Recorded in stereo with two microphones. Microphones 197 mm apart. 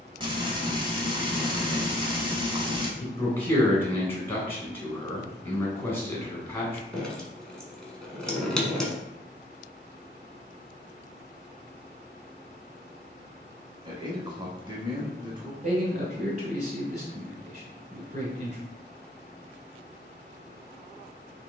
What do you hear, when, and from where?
0.2 s frying: 25° right (ahead or behind), 0.8 m
3.0 s a man speaking: 10° left (ahead or behind), 1.3 m
6.9 s dripping: 5° left (ahead or behind), 1.0 m
13.8 s a man speaking: 25° right (ahead or behind), 1.1 m
15.6 s a man speaking: 35° right (ahead or behind), 1.3 m